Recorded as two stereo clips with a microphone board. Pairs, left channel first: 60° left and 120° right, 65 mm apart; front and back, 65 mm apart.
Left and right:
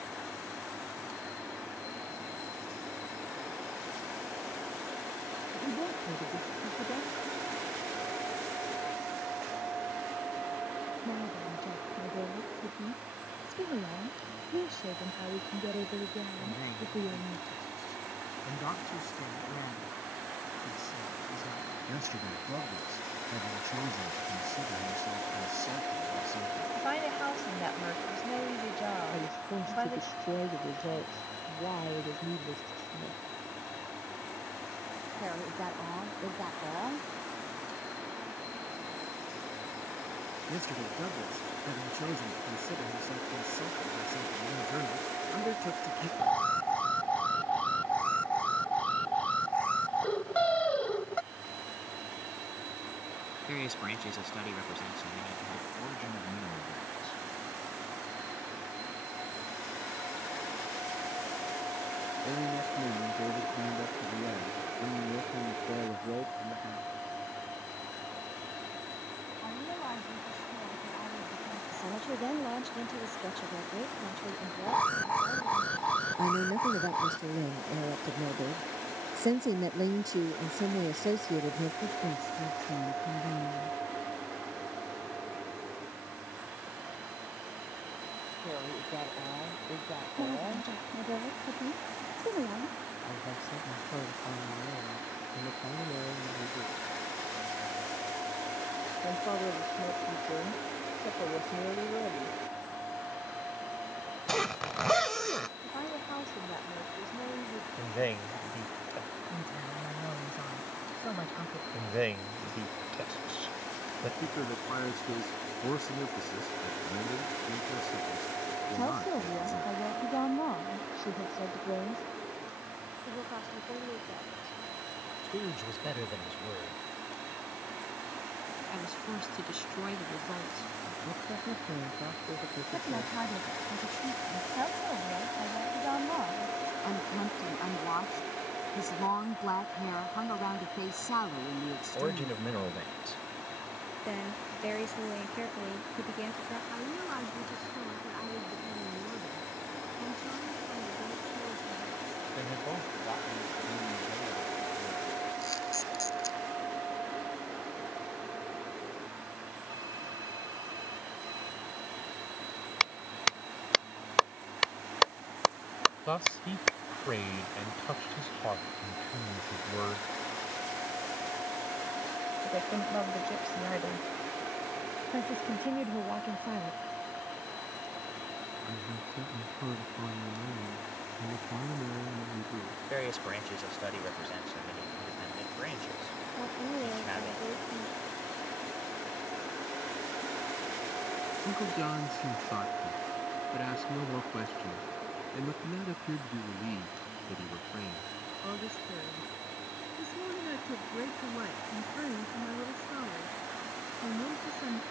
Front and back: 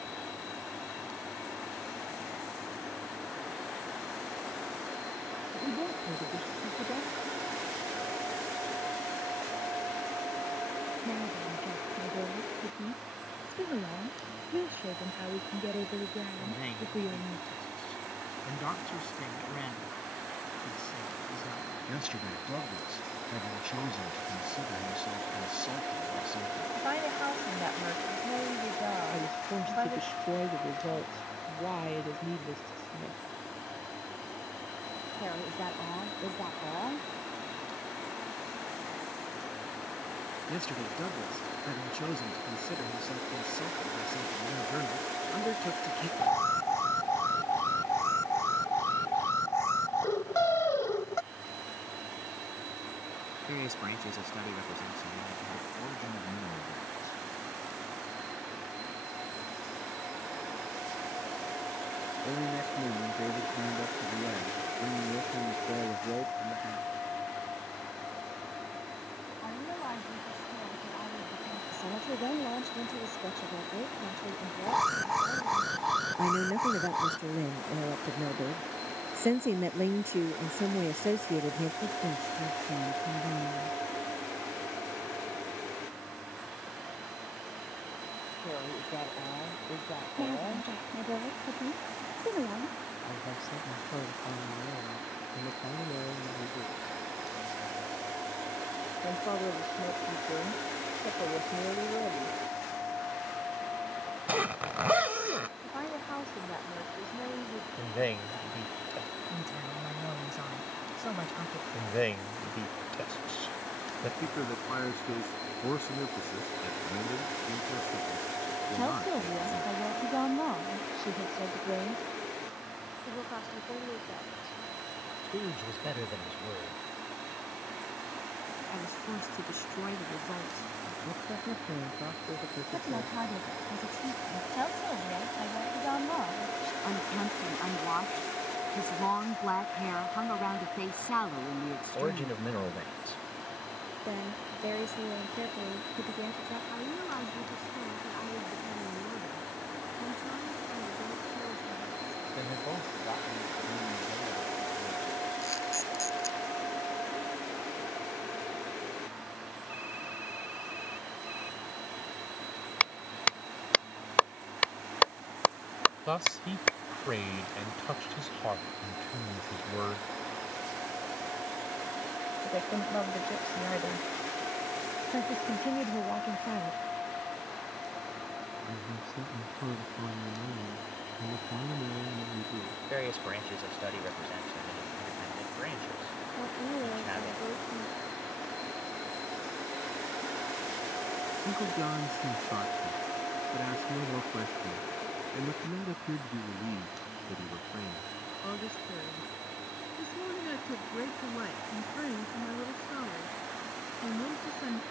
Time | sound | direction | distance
5.5 | a woman speaking | 95° left | ?
11.1 | a woman speaking | 120° right | ?
16.4 | a man speaking | 75° left | ?
21.9 | a man speaking | 105° right | ?
26.8 | a woman speaking | 145° left | ?
29.1 | a woman speaking | 80° left | ?
35.2 | a woman speaking | 50° right | ?
40.5 | a man speaking | 75° right | ?
46.2 | an alarm | straight ahead | ?
53.5 | a man speaking | 150° left | ?
55.8 | a man speaking | 10° right | ?
62.2 | a man speaking | 105° right | ?
69.4 | a woman speaking | 35° left | ?
71.7 | a woman speaking | 30° right | ?
74.7 | an alarm | 95° left | ?
76.2 | a woman speaking | 130° right | ?
81.8 | a woman speaking | 85° left | ?
88.4 | a woman speaking | 55° right | ?
90.2 | a woman speaking | 120° right | ?
93.0 | a man speaking | 10° left | ?
99.0 | a woman speaking | 25° left | ?
104.3 | a zipper | 140° left | ?
105.6 | a woman speaking | 75° left | ?
107.8 | a man speaking | 40° left | ?
109.3 | a woman speaking | 100° left | ?
111.7 | a man speaking | 60° right | ?
114.2 | a man speaking | 50° left | ?
118.7 | a woman speaking | 85° left | ?
123.1 | a woman speaking | 90° right | ?
125.2 | a man speaking | 165° left | ?
128.7 | a woman speaking | 45° right | ?
131.1 | a man speaking | 125° right | ?
132.7 | a woman speaking | 140° left | ?
134.5 | a woman speaking | 75° right | ?
136.8 | a woman speaking | 65° left | ?
141.9 | a man speaking | 15° left | ?
144.1 | a woman speaking | 145° left | ?
146.7 | a woman speaking | 35° right | ?
152.3 | a man speaking | 15° left | ?
155.4 | a camera shutter | 40° left | ?
159.7 | typing on a keyboard | 120° right | ?
162.8 | a clap | 10° right | ?
166.1 | a man speaking | 110° left | ?
172.4 | a woman speaking | 55° right | ?
175.1 | a woman speaking | 60° right | ?
178.6 | a man speaking | 175° right | ?
182.9 | a man speaking | 170° left | ?
186.3 | a woman speaking | 10° right | ?
191.4 | a man speaking | 140° left | ?
198.4 | a woman speaking | 70° right | ?